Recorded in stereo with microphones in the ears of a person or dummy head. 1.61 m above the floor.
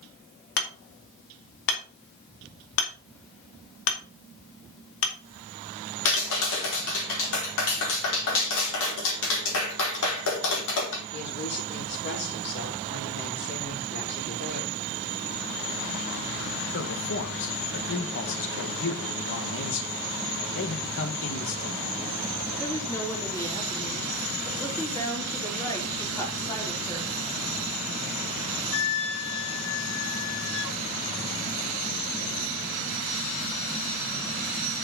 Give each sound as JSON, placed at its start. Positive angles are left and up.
{"t": 0.6, "sound": "hammering", "side_deg": 75, "distance_m": 2.5}
{"t": 6.0, "sound": "a clap", "side_deg": 75, "distance_m": 4.0}
{"t": 11.1, "sound": "a woman speaking", "side_deg": 60, "distance_m": 5.0}
{"t": 16.7, "sound": "a man speaking", "side_deg": 60, "distance_m": 1.7}
{"t": 22.6, "sound": "a woman speaking", "side_deg": 15, "distance_m": 4.0}
{"t": 28.7, "sound": "a flute", "side_deg": 65, "distance_m": 0.9}